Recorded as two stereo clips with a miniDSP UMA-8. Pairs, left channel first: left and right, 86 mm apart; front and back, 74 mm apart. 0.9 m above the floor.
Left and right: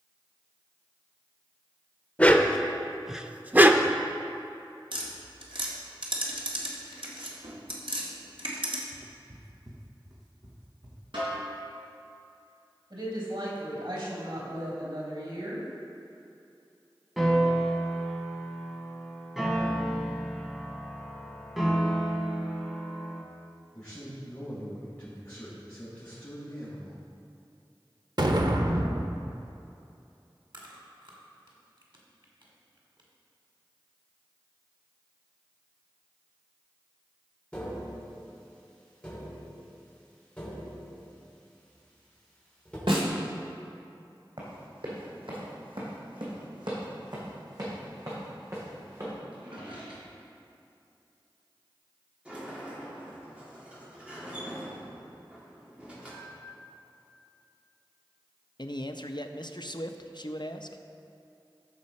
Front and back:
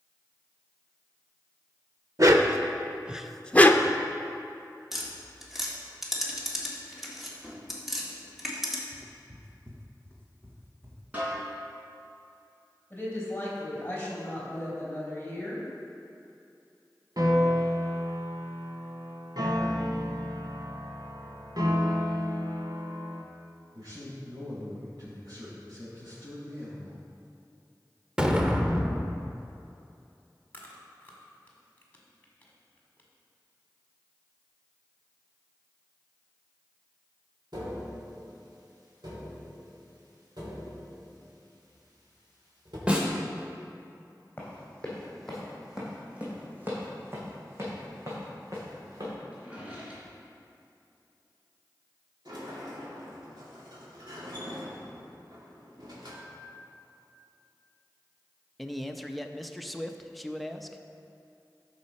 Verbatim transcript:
But it is likely I shall not live another year. There seemed no other way to make certain except to stir the animal. Any answer yet, Mister Swift? She would ask.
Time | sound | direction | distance
2.2 | a dog barking | 160° left | 0.8 m
4.9 | tapping | 95° right | 1.8 m
8.9 | footsteps | 135° right | 1.6 m
11.1 | a snare drum | 115° right | 4 m
12.9 | a woman speaking | 70° right | 3.5 m
17.2 | a piano | 175° right | 1.3 m
23.7 | a man speaking | 165° left | 4 m
28.2 | an explosion | 105° right | 0.8 m
30.5 | chewing | 65° right | 1.9 m
37.5 | tapping | 170° left | 2.5 m
42.9 | a snare drum | 105° right | 1.7 m
44.4 | running footsteps | 70° right | 3.5 m
49.3 | a drawer | 110° right | 3.5 m
52.2 | a sliding door | 165° right | 2.5 m
58.6 | a man speaking | 90° left | 0.6 m